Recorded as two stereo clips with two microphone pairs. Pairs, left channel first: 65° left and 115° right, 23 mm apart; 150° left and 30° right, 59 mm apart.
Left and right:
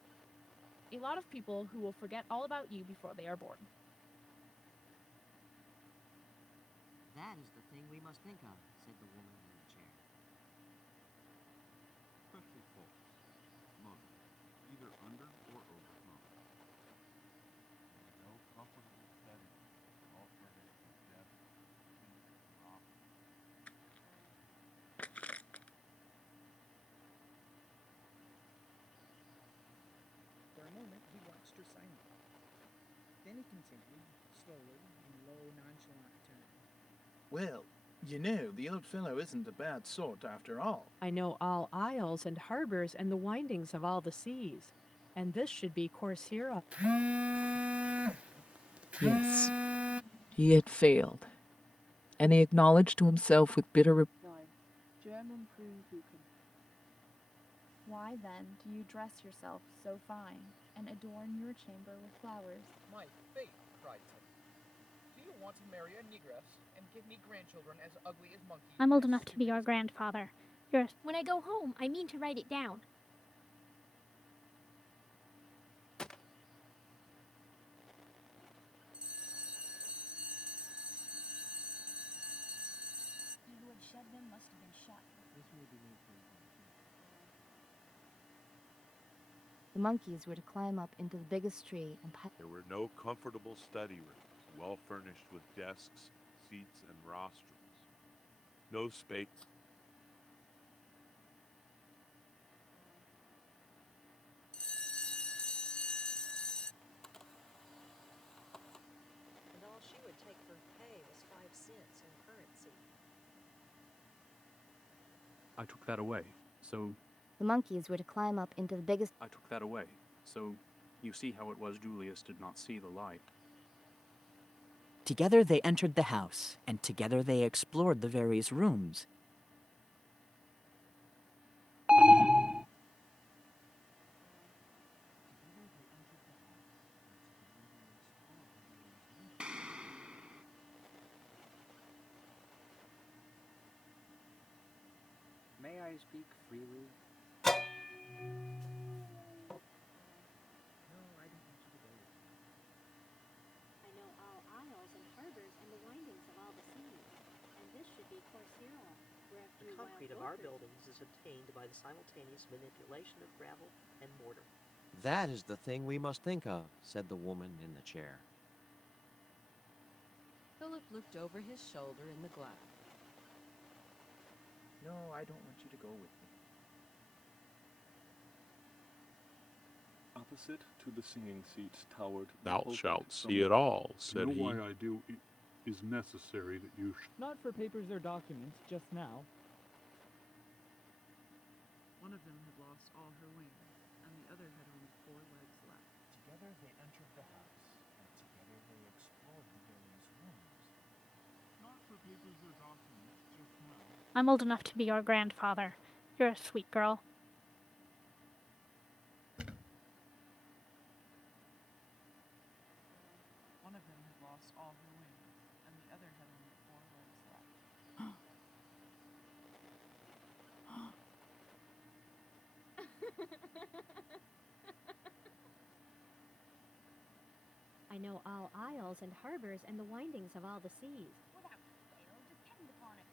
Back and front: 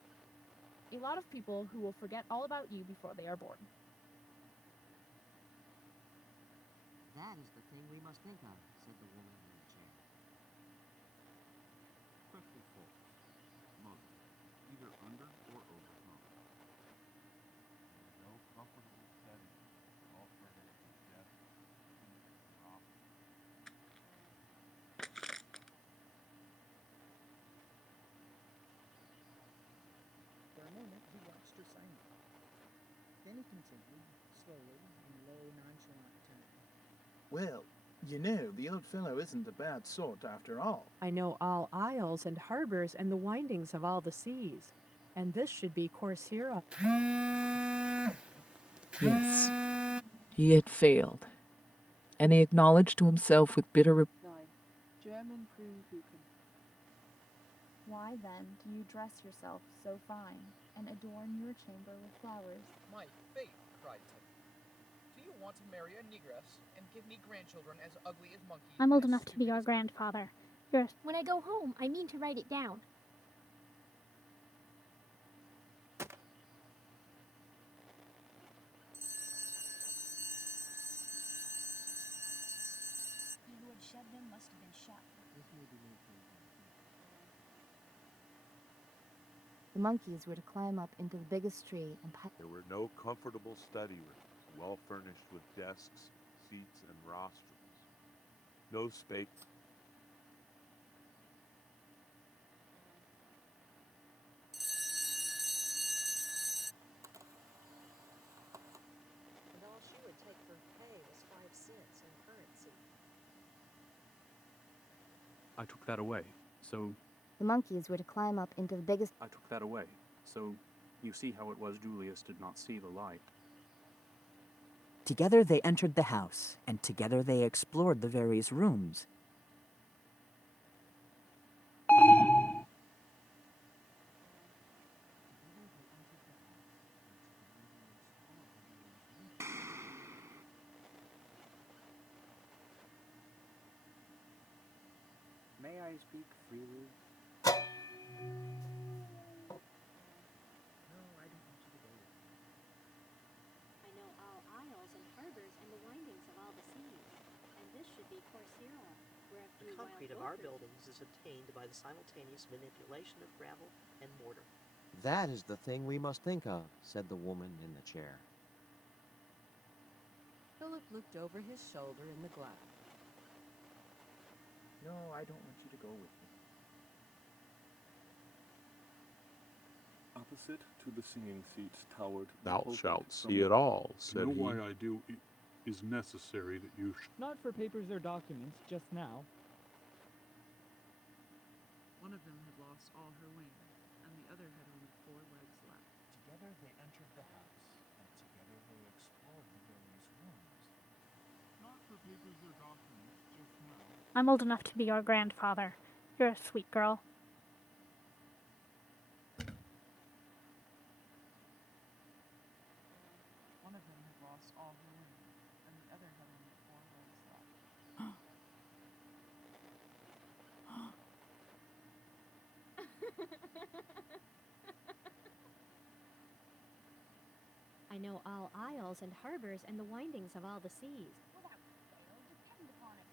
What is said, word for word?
A lot of people who will forget all about you before they are born. That is the thing we must think of, said the woman in the chair. Question four. Mother, either under or over Tom. No comfortable setting. Alternative to death, rock. For a moment, he watched her silently. Then he continued, slowly, in low, nonchalant tone. Well, you know, the old fellow isn't a bad sort after all. I know all isles and harbors and the windings of all the seas. And this should be Corcyra. Yes, he had failed. And he acknowledged to himself with bitter regret. German Prüfkuchen. Why then do you dress yourself so fine and adorn your chamber with flowers? My faith, cried Tim. Do you want to marry a negress and give me grandchildren as ugly as monkeys? I'm old enough to be your grandfather. You're... When I go home, I mean to write it down. He who had shed them must have been shot. This may be made for The monkeys were to climb up into the biggest tree and pipe. There were no comfortable study rooms, well furnished with desks, seats, and rostrums. No space. And all she would take for pay was five cents in currency. I took that away, so... The monkeys were to climb up into the biggest... I took that away, so you see how it was Julius did not see the light. Together they entered the house, and together they explored the various rooms. May I speak freely? The concrete of our buildings is obtained by the simultaneous manipulation of gravel and mortar. That is the thing we must think of, said the woman in the chair. Philip looked over his shoulder in the glass. No, I don't want you to go with me. Opposite to the singing seats towered... Thou shalt see it all, said he. You know why I do... It is necessary that you sh Not for papers or documents, just now. One of them had lost all her wings, and the other had only four legs left. Together they entered the house, and together they explored the various rooms. Not for papers or documents, just now. I'm old enough to be your grandfather. You're a sweet girl. One of them had lost all her wings, and the other had only four legs left. I know all isles and harbors and the windings of all the seas. Without fail, depend upon it.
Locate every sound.
0.9 s a woman speaking: 130° left
7.0 s a man speaking: 35° right
12.3 s a man speaking: 20° left
17.9 s a man speaking: 85° left
23.7 s crushing: 65° left
30.6 s a man speaking: 20° right
37.3 s a man speaking: 140° left
41.0 s a woman speaking: 5° left
46.7 s a phone buzzing: 100° right
49.0 s a woman speaking: 85° left
54.2 s a woman speaking: 115° right
57.9 s a woman speaking: 135° left
62.9 s a man speaking: 110° right
68.8 s a woman speaking: 155° left
71.0 s a woman speaking: 35° right
76.0 s a gunshot: 10° left
78.9 s a bell: 75° right
83.5 s a woman speaking: 70° left
85.3 s a man speaking: straight ahead
89.8 s a woman speaking: 60° right
92.4 s a man speaking: 150° left
99.4 s a thud: 15° left
104.5 s a bell: 55° left
106.8 s a camera shutter: straight ahead
109.5 s a woman speaking: 10° right
115.6 s a man speaking: 140° right
117.4 s a woman speaking: straight behind
119.2 s a man speaking: 5° right
125.1 s a man speaking: straight behind
131.9 s an alarm: 150° right
135.3 s a man speaking: straight ahead
139.4 s an explosion: 70° right
145.6 s a man speaking: 5° left
147.4 s a bell: 145° left
150.9 s a man speaking: 65° left
153.8 s a woman speaking: 70° left
159.6 s a man speaking: 65° left
164.9 s a man speaking: 150° left
170.6 s a woman speaking: 5° left
174.8 s a man speaking: 125° left
180.2 s a man speaking: 80° right
182.4 s a man speaking: 170° left
184.1 s a man speaking: 120° right
187.2 s a man speaking: 75° left
192.0 s a woman speaking: 55° left
196.1 s a man speaking: 120° right
201.6 s a man speaking: 85° left
204.2 s a woman speaking: 175° right
209.4 s a thud: 125° right
213.6 s a woman speaking: 15° right
218.0 s a gasp: 85° left
222.8 s laughter: 85° left
227.9 s a woman speaking: 120° right
231.3 s a woman speaking: 10° right